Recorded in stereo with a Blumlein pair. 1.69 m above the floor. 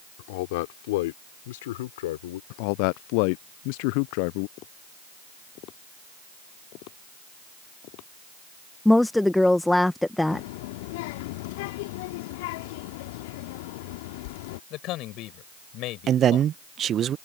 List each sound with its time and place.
0.2 s a man speaking: 50° left; by 2.4 s 55° left
2.5 s a man speaking: 45° left
4.6 s tapping: 40° left
8.8 s a woman speaking: 5° left
10.3 s a child speaking: 50° left
14.7 s a man speaking: 35° left
16.1 s a man speaking: 25° right